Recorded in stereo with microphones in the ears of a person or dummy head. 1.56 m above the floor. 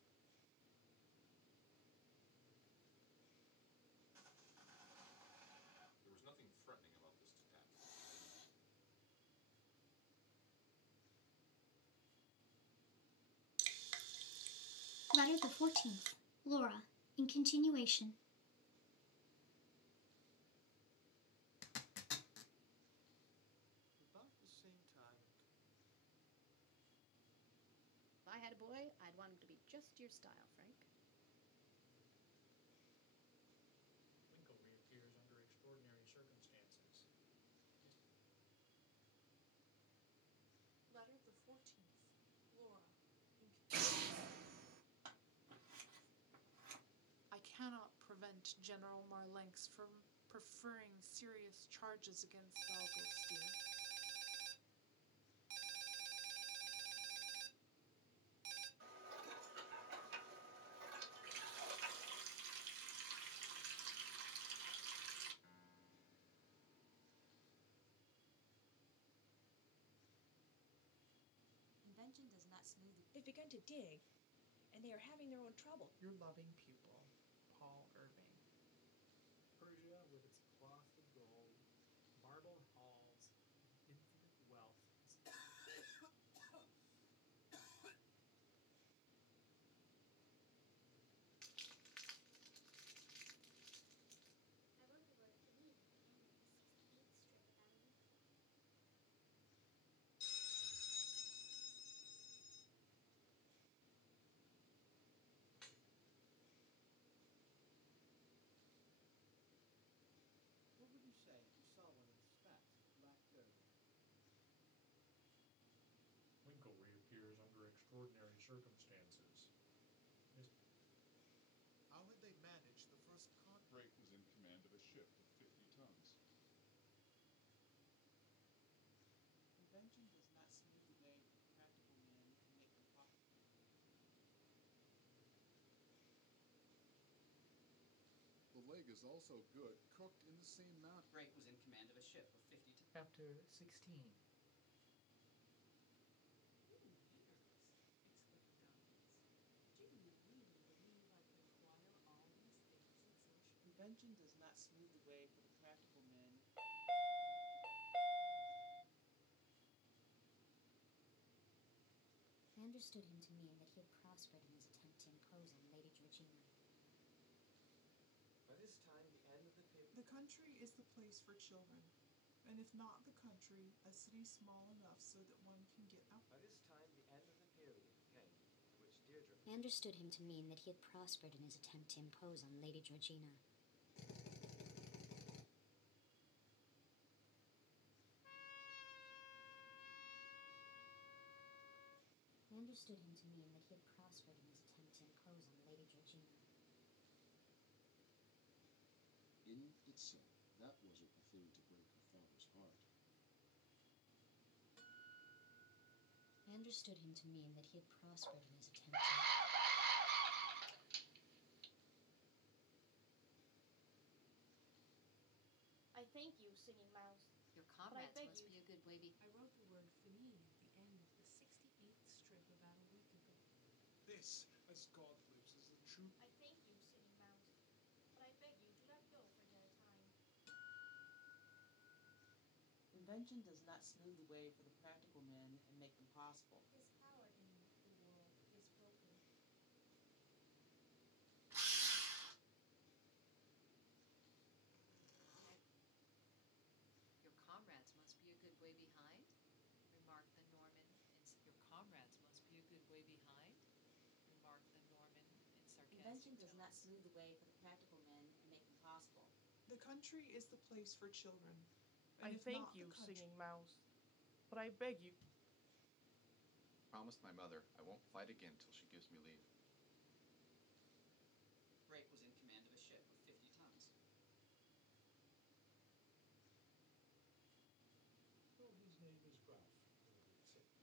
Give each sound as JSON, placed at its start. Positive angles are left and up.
{"t": 4.2, "sound": "sawing", "side_deg": -20, "distance_m": 1.6}
{"t": 6.0, "sound": "a man speaking", "side_deg": 80, "distance_m": 2.5}
{"t": 7.4, "sound": "a hiss", "side_deg": 60, "distance_m": 1.4}
{"t": 13.6, "sound": "dripping", "side_deg": -60, "distance_m": 0.5}
{"t": 15.1, "sound": "a woman speaking", "side_deg": 50, "distance_m": 1.2}
{"t": 21.6, "sound": "a zipper", "side_deg": 55, "distance_m": 0.8}
{"t": 24.0, "sound": "a man speaking", "side_deg": -75, "distance_m": 0.8}
{"t": 28.3, "sound": "a woman speaking", "side_deg": -50, "distance_m": 0.6}
{"t": 34.3, "sound": "a man speaking", "side_deg": 80, "distance_m": 2.0}
{"t": 40.9, "sound": "a woman speaking", "side_deg": -55, "distance_m": 2.5}
{"t": 43.7, "sound": "an explosion", "side_deg": -55, "distance_m": 0.8}
{"t": 45.0, "sound": "scissors", "side_deg": -40, "distance_m": 1.6}
{"t": 47.3, "sound": "a woman speaking", "side_deg": -75, "distance_m": 0.6}
{"t": 52.5, "sound": "a ringtone", "side_deg": -60, "distance_m": 0.9}
{"t": 58.8, "sound": "dishes clattering", "side_deg": -65, "distance_m": 2.0}
{"t": 61.2, "sound": "a running tap", "side_deg": -65, "distance_m": 1.4}
{"t": 65.4, "sound": "a piano", "side_deg": 60, "distance_m": 2.5}
{"t": 71.8, "sound": "a woman speaking", "side_deg": -75, "distance_m": 1.0}
{"t": 73.1, "sound": "a woman speaking", "side_deg": 45, "distance_m": 0.7}
{"t": 76.0, "sound": "a woman speaking", "side_deg": -75, "distance_m": 0.7}
{"t": 79.6, "sound": "a man speaking", "side_deg": 35, "distance_m": 1.2}
{"t": 85.2, "sound": "a cough", "side_deg": 85, "distance_m": 2.0}
{"t": 91.4, "sound": "crumpling", "side_deg": 0, "distance_m": 1.0}
{"t": 94.8, "sound": "a woman speaking", "side_deg": -60, "distance_m": 2.0}
{"t": 100.2, "sound": "a bell", "side_deg": 75, "distance_m": 2.5}
{"t": 105.5, "sound": "dripping", "side_deg": 0, "distance_m": 0.9}
{"t": 110.8, "sound": "a man speaking", "side_deg": -40, "distance_m": 1.2}
{"t": 116.4, "sound": "a man speaking", "side_deg": -30, "distance_m": 1.6}
{"t": 121.9, "sound": "a man speaking", "side_deg": -75, "distance_m": 1.0}
{"t": 123.7, "sound": "a man speaking", "side_deg": 50, "distance_m": 0.9}
{"t": 129.6, "sound": "a woman speaking", "side_deg": 70, "distance_m": 2.0}
{"t": 138.5, "sound": "a man speaking", "side_deg": -50, "distance_m": 0.7}
{"t": 141.1, "sound": "a man speaking", "side_deg": 65, "distance_m": 1.8}
{"t": 142.9, "sound": "a man speaking", "side_deg": -5, "distance_m": 1.3}
{"t": 146.7, "sound": "a woman speaking", "side_deg": 65, "distance_m": 1.9}
{"t": 153.6, "sound": "a woman speaking", "side_deg": -45, "distance_m": 1.0}
{"t": 156.6, "sound": "a chime", "side_deg": -10, "distance_m": 1.4}
{"t": 162.6, "sound": "a woman speaking", "side_deg": 40, "distance_m": 0.6}
{"t": 168.5, "sound": "a man speaking", "side_deg": -65, "distance_m": 1.8}
{"t": 169.9, "sound": "a woman speaking", "side_deg": -80, "distance_m": 2.0}
{"t": 176.3, "sound": "a man speaking", "side_deg": 0, "distance_m": 1.1}
{"t": 179.5, "sound": "a woman speaking", "side_deg": 35, "distance_m": 0.5}
{"t": 184.0, "sound": "a drill", "side_deg": 60, "distance_m": 1.5}
{"t": 188.2, "sound": "a trumpet", "side_deg": 50, "distance_m": 1.6}
{"t": 192.5, "sound": "a woman speaking", "side_deg": 20, "distance_m": 0.6}
{"t": 199.4, "sound": "a man speaking", "side_deg": 70, "distance_m": 2.0}
{"t": 204.8, "sound": "a guitar", "side_deg": -10, "distance_m": 1.3}
{"t": 206.5, "sound": "a woman speaking", "side_deg": 60, "distance_m": 1.3}
{"t": 208.2, "sound": "a scream", "side_deg": -60, "distance_m": 1.4}
{"t": 210.7, "sound": "a finger snap", "side_deg": 60, "distance_m": 1.3}
{"t": 215.9, "sound": "a woman speaking", "side_deg": -25, "distance_m": 1.3}
{"t": 217.6, "sound": "a woman speaking", "side_deg": 75, "distance_m": 1.2}
{"t": 219.2, "sound": "a woman speaking", "side_deg": -85, "distance_m": 1.3}
{"t": 224.1, "sound": "a man speaking", "side_deg": 75, "distance_m": 1.2}
{"t": 226.2, "sound": "a woman speaking", "side_deg": 80, "distance_m": 3.0}
{"t": 230.5, "sound": "a guitar", "side_deg": 55, "distance_m": 1.4}
{"t": 232.9, "sound": "a woman speaking", "side_deg": 20, "distance_m": 1.0}
{"t": 236.7, "sound": "a woman speaking", "side_deg": -50, "distance_m": 2.5}
{"t": 241.5, "sound": "a drill", "side_deg": -20, "distance_m": 1.8}
{"t": 244.7, "sound": "a zipper", "side_deg": 70, "distance_m": 1.8}
{"t": 247.2, "sound": "a woman speaking", "side_deg": 55, "distance_m": 1.2}
{"t": 251.4, "sound": "a woman speaking", "side_deg": 35, "distance_m": 0.7}
{"t": 255.9, "sound": "a woman speaking", "side_deg": -65, "distance_m": 1.8}
{"t": 259.7, "sound": "a woman speaking", "side_deg": 70, "distance_m": 1.2}
{"t": 262.2, "sound": "a woman speaking", "side_deg": -5, "distance_m": 0.5}
{"t": 265.2, "sound": "a thud", "side_deg": 60, "distance_m": 2.5}
{"t": 266.9, "sound": "a man speaking", "side_deg": -5, "distance_m": 0.8}
{"t": 271.9, "sound": "a man speaking", "side_deg": -80, "distance_m": 2.0}
{"t": 278.6, "sound": "a man speaking", "side_deg": -45, "distance_m": 2.5}